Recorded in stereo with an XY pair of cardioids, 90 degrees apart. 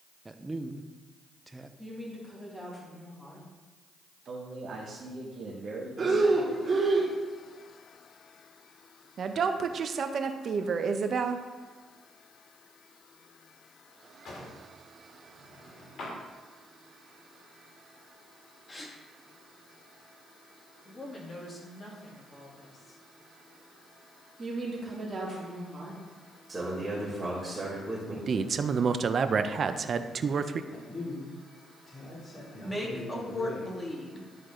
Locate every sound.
0.2 s a man speaking: 20° right, 0.7 m
1.8 s a woman speaking: straight ahead, 2.5 m
4.3 s a man speaking: 60° right, 1.8 m
6.0 s breathing: 45° right, 3 m
9.2 s a woman speaking: 55° right, 0.9 m
14.2 s a drawer: 55° left, 2.5 m
18.7 s a gasp: 25° left, 1.7 m
20.9 s a woman speaking: 30° left, 3 m
24.4 s a woman speaking: 40° right, 3 m
26.5 s a man speaking: 25° right, 2.5 m
28.3 s a man speaking: 50° right, 0.6 m
30.7 s a man speaking: 30° left, 3 m
32.6 s a woman speaking: 15° left, 2.5 m